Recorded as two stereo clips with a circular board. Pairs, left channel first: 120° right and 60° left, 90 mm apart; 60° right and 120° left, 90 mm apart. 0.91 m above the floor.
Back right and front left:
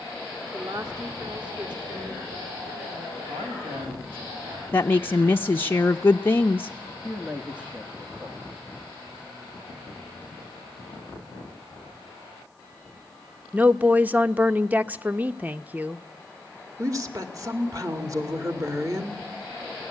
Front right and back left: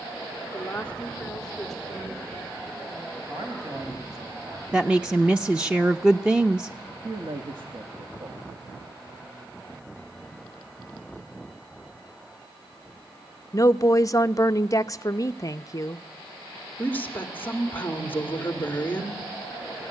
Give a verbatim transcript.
That makes him miss his share of good things. No boys on burning decks for me, thank you. We've spent some pounds over her burying.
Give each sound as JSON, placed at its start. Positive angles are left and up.
{"t": 0.5, "sound": "a woman speaking", "azimuth_deg": 10, "distance_m": 1.7}
{"t": 3.1, "sound": "a man speaking", "azimuth_deg": 70, "distance_m": 6.0}
{"t": 4.7, "sound": "a woman speaking", "azimuth_deg": -170, "distance_m": 0.6}
{"t": 7.0, "sound": "a man speaking", "azimuth_deg": 135, "distance_m": 1.2}
{"t": 13.5, "sound": "a woman speaking", "azimuth_deg": -10, "distance_m": 0.7}
{"t": 16.8, "sound": "a woman speaking", "azimuth_deg": 10, "distance_m": 2.0}